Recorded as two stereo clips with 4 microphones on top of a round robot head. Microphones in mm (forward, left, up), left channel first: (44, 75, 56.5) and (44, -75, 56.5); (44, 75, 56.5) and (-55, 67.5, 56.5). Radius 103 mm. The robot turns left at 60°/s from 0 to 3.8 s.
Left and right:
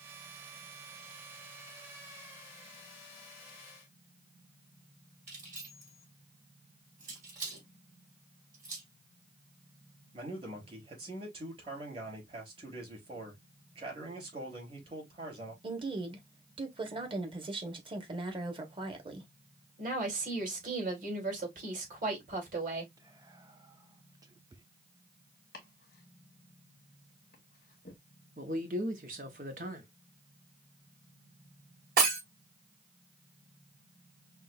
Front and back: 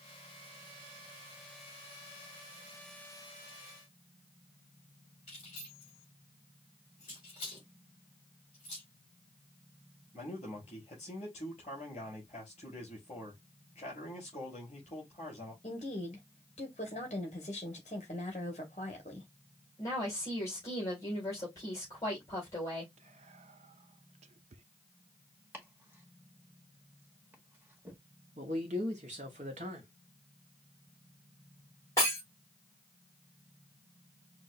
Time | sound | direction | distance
5.3 | keys jangling | 55° right | 3.5 m
10.1 | a man speaking | 40° right | 3.5 m
15.6 | a woman speaking | 35° right | 1.3 m
19.8 | a woman speaking | 65° right | 3.5 m
23.0 | whispering | 160° right | 0.5 m
25.5 | chopping | 120° left | 1.4 m
28.4 | a man speaking | 140° right | 0.9 m
32.0 | breaking glass | 70° right | 3 m